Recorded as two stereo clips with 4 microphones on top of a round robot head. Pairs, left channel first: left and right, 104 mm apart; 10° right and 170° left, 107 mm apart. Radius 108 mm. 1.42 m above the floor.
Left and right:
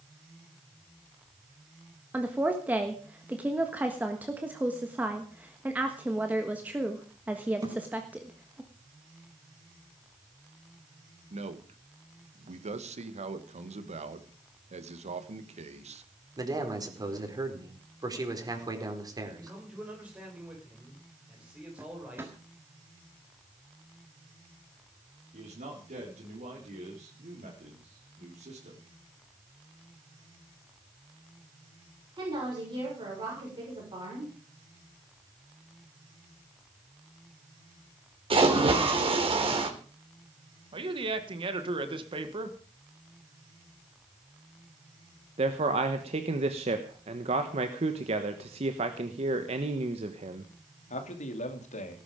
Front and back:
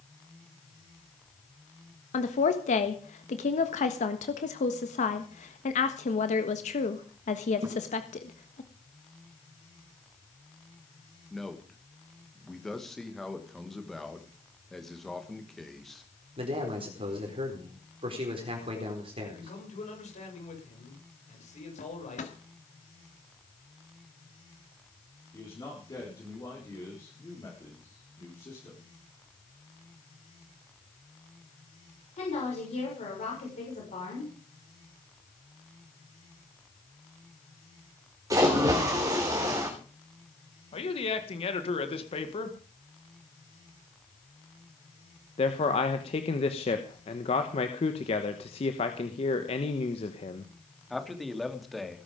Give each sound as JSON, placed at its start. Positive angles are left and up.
{"t": 2.1, "sound": "a woman speaking", "azimuth_deg": -10, "distance_m": 1.4}
{"t": 7.6, "sound": "a thud", "azimuth_deg": -145, "distance_m": 5.0}
{"t": 11.3, "sound": "a man speaking", "azimuth_deg": -95, "distance_m": 2.0}
{"t": 16.4, "sound": "a man speaking", "azimuth_deg": -145, "distance_m": 4.5}
{"t": 19.4, "sound": "a man speaking", "azimuth_deg": -10, "distance_m": 6.5}
{"t": 21.8, "sound": "a drawer", "azimuth_deg": -15, "distance_m": 1.9}
{"t": 25.3, "sound": "a man speaking", "azimuth_deg": -75, "distance_m": 4.5}
{"t": 32.2, "sound": "a woman speaking", "azimuth_deg": -35, "distance_m": 6.5}
{"t": 38.3, "sound": "a splash", "azimuth_deg": -125, "distance_m": 4.0}
{"t": 40.7, "sound": "a man speaking", "azimuth_deg": -45, "distance_m": 1.7}
{"t": 45.4, "sound": "a man speaking", "azimuth_deg": -50, "distance_m": 1.2}
{"t": 50.9, "sound": "a man speaking", "azimuth_deg": 80, "distance_m": 2.5}